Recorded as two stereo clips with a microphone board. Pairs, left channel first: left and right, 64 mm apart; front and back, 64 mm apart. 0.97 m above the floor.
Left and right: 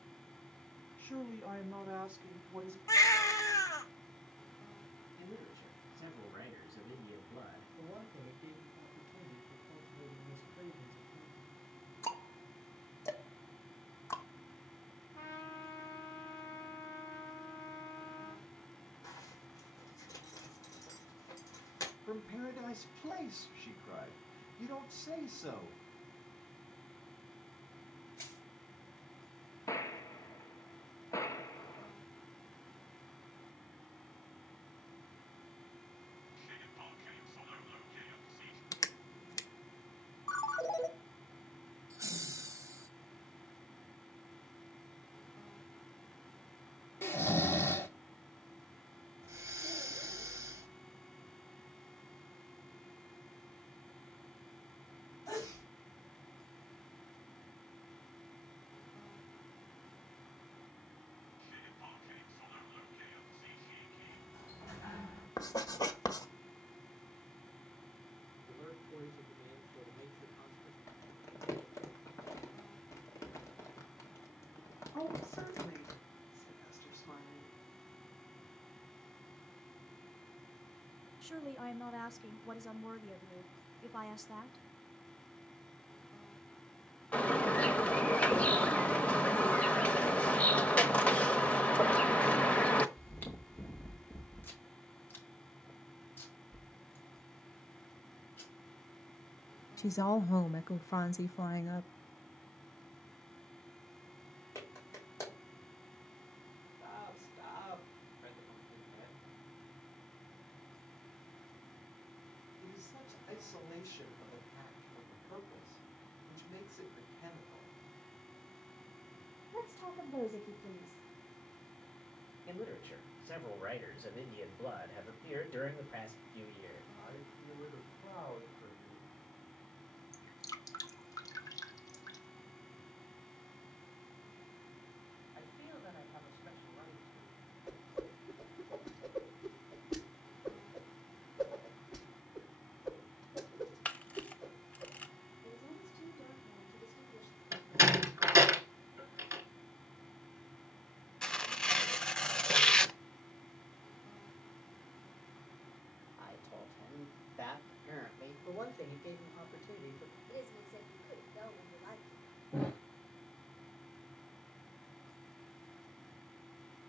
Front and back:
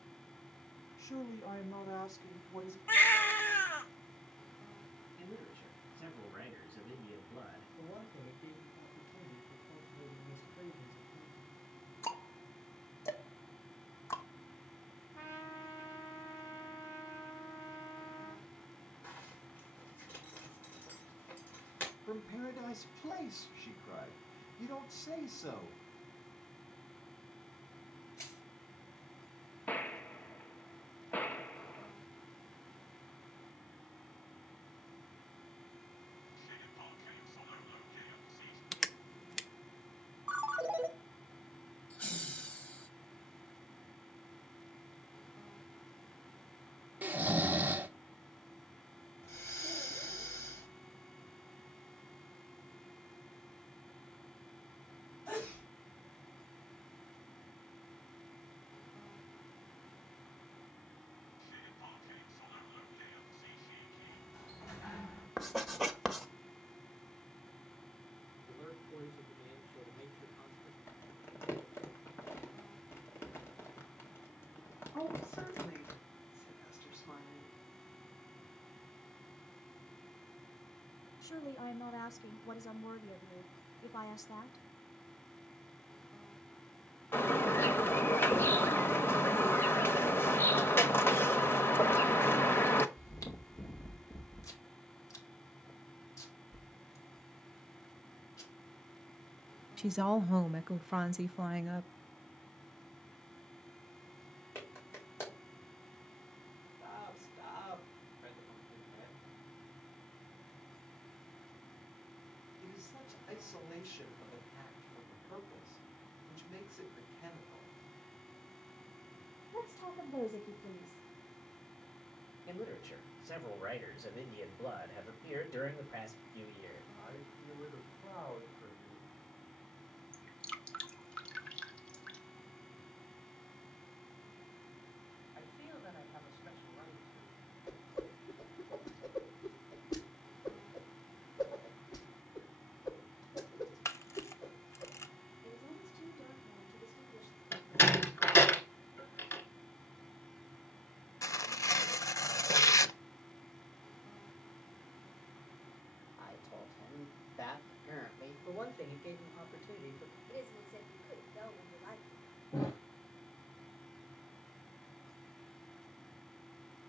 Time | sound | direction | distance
1.0 | a woman speaking | 30° left | 1.3 m
2.9 | a baby crying | 60° left | 1.4 m
5.2 | a man speaking | 65° left | 5.5 m
7.8 | a man speaking | 40° right | 2.5 m
12.0 | ticking | 45° left | 1.3 m
15.1 | a trumpet | 40° left | 3 m
19.0 | a zipper | 60° left | 3 m
22.1 | a man speaking | 20° left | 2.5 m
28.2 | crushing | 40° left | 7 m
29.7 | a gunshot | 60° left | 0.7 m
36.4 | whispering | 15° right | 1.5 m
38.7 | crushing | 90° left | 0.6 m
40.3 | a ringtone | 110° left | 1.1 m
41.9 | laughter | 60° right | 1.0 m
47.0 | snoring | 125° left | 0.7 m
49.2 | breathing | 45° right | 1.3 m
55.3 | a sneeze | 60° left | 5 m
61.4 | whispering | 20° left | 2.5 m
64.0 | a sliding door | 45° left | 7 m
65.4 | writing | 90° left | 1.2 m
68.4 | a man speaking | 40° left | 6.5 m
70.9 | crumpling | 50° left | 2 m
74.9 | a woman speaking | 45° left | 5.5 m
81.2 | a woman speaking | 5° left | 1.0 m
87.1 | a bird | 30° left | 0.9 m
93.0 | chewing | 35° left | 2.5 m
99.8 | a woman speaking | 100° left | 0.5 m
104.5 | a clap | 50° left | 4 m
106.8 | a man speaking | 40° left | 4.5 m
112.6 | a man speaking | 50° left | 6 m
119.5 | a woman speaking | 35° left | 2 m
122.5 | a man speaking | 25° left | 4 m
127.0 | a man speaking | 65° left | 3 m
130.1 | dripping | 75° left | 0.9 m
135.3 | a man speaking | 40° left | 5.5 m
137.7 | a whoosh | 10° left | 2.5 m
143.8 | a camera shutter | 25° left | 0.7 m
145.4 | a woman speaking | 45° left | 6 m
147.5 | a door slam | 45° right | 1.8 m
151.2 | tearing paper | 15° left | 0.5 m
156.2 | a man speaking | 30° left | 3.5 m
158.4 | a man speaking | 50° left | 3.5 m
160.3 | a woman speaking | 60° left | 4 m
162.5 | a thud | 20° left | 2.5 m